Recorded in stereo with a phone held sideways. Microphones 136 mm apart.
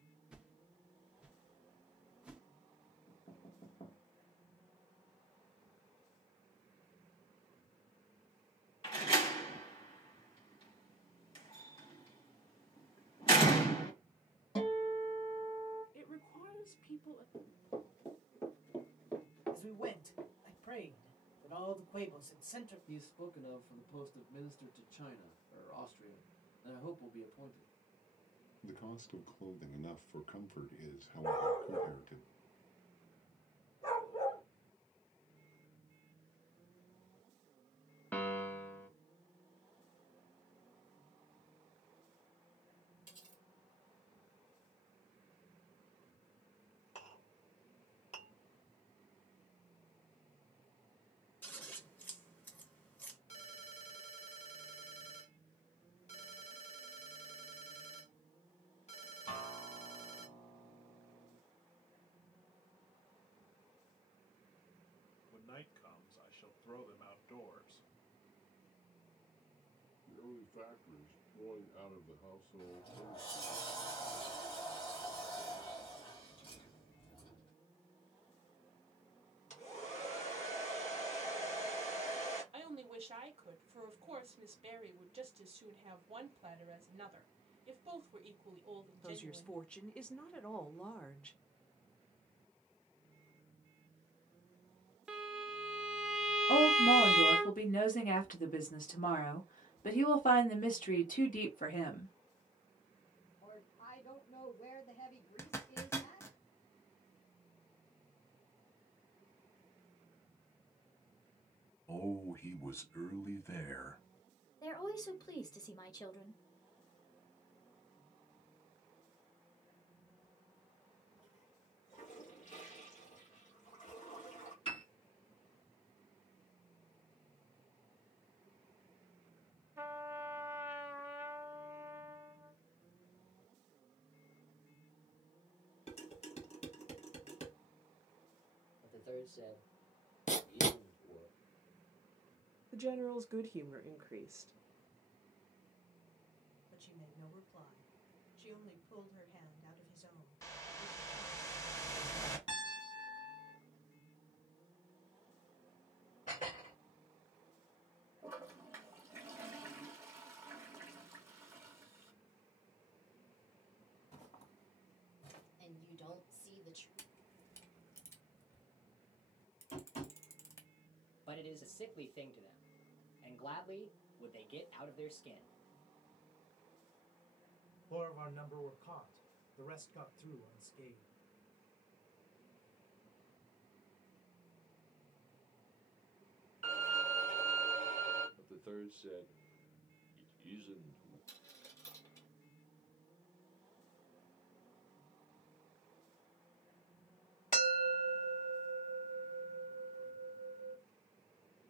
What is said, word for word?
It requires people... As we went, I prayed that all the Quabos had sent her... He is spoken of for the post of Minister to China, or Austria, and I hope will be appointed. The cost of clothing enough for comfort is, however, inherited. When night comes, I shall throw them outdoors. The early factories growing out of the household I only wish I could, for of course Miss Barry would just as soon have one platter as another, if both were equally old and genuine. Hosier's fortune is not at all large. Old Mollendorf will be nosing after the business tomorrow, but he will find the mystery too deep for him. Or I don't know where the heavy grease is at. Oh, he was early there. They're always so pleased to see my children. Said, the general's good humor increased. But she made no reply. She only pulled her hand out of his own. And you don't see the truth. But it is a sickly thing to them, and gladly would they get out of their skin. Four of our number were caught. The rest got through unscathed. But the third said, it isn't.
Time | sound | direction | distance
0.3 | a whoosh | 5° right (ahead or behind) | 0.5 m
3.1 | knocking | 60° left (ahead or behind) | 1.1 m
8.8 | a door slam | 45° left (ahead or behind) | 1.4 m
14.6 | a guitar | 45° left (ahead or behind) | 2 m
15.9 | a woman speaking | 85° left | 0.8 m
17.3 | running footsteps | 25° left (ahead or behind) | 1.7 m
19.5 | a man speaking | 80° left | 2 m
22.9 | a man speaking | 85° left | 1.8 m
28.6 | a man speaking | 70° left (ahead or behind) | 0.7 m
31.2 | a dog barking | 55° left (ahead or behind) | 1.7 m
38.1 | a piano | 10° left (ahead or behind) | 0.6 m
43.1 | cutlery clinking | 70° left (ahead or behind) | 1.8 m
47.0 | a clink | 55° left (ahead or behind) | 0.8 m
51.4 | scissors | 15° left (ahead or behind) | 0.8 m
53.3 | a ringtone | 55° left (ahead or behind) | 0.9 m
59.3 | a guitar | 70° left (ahead or behind) | 2.5 m
65.3 | a man speaking | 35° left (ahead or behind) | 1.0 m
70.1 | a man speaking | 85° left | 2.0 m
72.6 | a sliding door | 40° left (ahead or behind) | 1.5 m
79.5 | a hair dryer | 60° left (ahead or behind) | 1.3 m
82.5 | a woman speaking | 45° right (ahead or behind) | 0.9 m
89.0 | a woman speaking | 5° left (ahead or behind) | 0.6 m
95.1 | a violin | 5° right (ahead or behind) | 0.6 m
96.5 | a woman speaking | 85° left | 1.2 m
103.4 | a woman speaking | 60° left (ahead or behind) | 1.1 m
105.4 | a zipper | 20° left (ahead or behind) | 0.7 m
111.9 | a man speaking | 20° left (ahead or behind) | 0.8 m
114.6 | a woman speaking | 30° left (ahead or behind) | 0.9 m
120.0 | a toilet flushing | 65° left (ahead or behind) | 1.0 m
124.7 | a piano | 45° left (ahead or behind) | 2 m
129.8 | a trumpet | 20° right (ahead or behind) | 0.5 m
135.9 | dishes clattering | 55° left (ahead or behind) | 1.2 m
138.8 | a man speaking | 80° left | 1.6 m
140.3 | writing | 65° left (ahead or behind) | 0.5 m
142.7 | a woman speaking | 20° right (ahead or behind) | 0.6 m
146.7 | a woman speaking | 60° left (ahead or behind) | 1.8 m
150.4 | a whoosh | 25° left (ahead or behind) | 0.7 m
152.5 | a piano | 40° left (ahead or behind) | 2 m
156.3 | dishes clattering | 80° left | 2.5 m
158.2 | a toilet flushing | 20° right (ahead or behind) | 0.8 m
164.1 | footsteps | 55° left (ahead or behind) | 2.5 m
165.6 | a woman speaking | 50° left (ahead or behind) | 1.5 m
167.0 | a camera shutter | 20° left (ahead or behind) | 0.8 m
169.7 | tapping | 55° left (ahead or behind) | 2.5 m
171.3 | a man speaking | 45° left (ahead or behind) | 1.2 m
177.9 | a man speaking | 80° left | 1.0 m
186.6 | a violin | 85° left | 2.5 m
188.4 | a man speaking | 10° right (ahead or behind) | 0.6 m
191.3 | a dropped coin | 20° left (ahead or behind) | 0.8 m
197.5 | a bell | 80° left | 2.5 m